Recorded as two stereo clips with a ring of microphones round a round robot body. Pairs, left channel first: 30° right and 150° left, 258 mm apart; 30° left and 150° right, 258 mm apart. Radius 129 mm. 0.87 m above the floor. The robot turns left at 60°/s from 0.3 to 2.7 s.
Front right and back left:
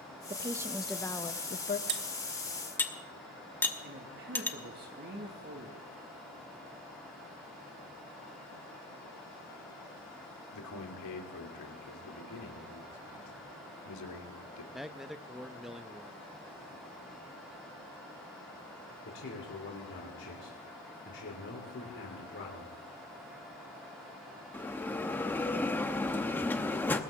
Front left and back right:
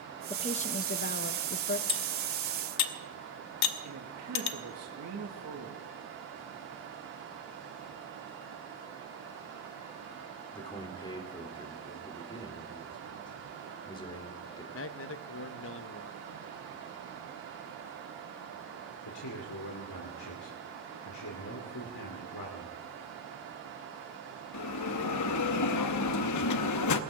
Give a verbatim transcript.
The patient was devoured with birth. An impenetrable screen of fluid. The coin paid for the beginning. Was around the magnetic worm milling room. The tears were running down her cheeks, and she had no free hand to dry them.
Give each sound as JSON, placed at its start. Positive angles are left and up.
{"t": 0.3, "sound": "a woman speaking", "azimuth_deg": 90, "distance_m": 0.8}
{"t": 1.9, "sound": "cutlery clinking", "azimuth_deg": 100, "distance_m": 1.1}
{"t": 3.8, "sound": "a man speaking", "azimuth_deg": -160, "distance_m": 1.7}
{"t": 10.5, "sound": "a man speaking", "azimuth_deg": -40, "distance_m": 3.0}
{"t": 14.7, "sound": "a man speaking", "azimuth_deg": 60, "distance_m": 0.8}
{"t": 19.1, "sound": "a man speaking", "azimuth_deg": 15, "distance_m": 3.0}
{"t": 24.5, "sound": "a bell", "azimuth_deg": 55, "distance_m": 0.8}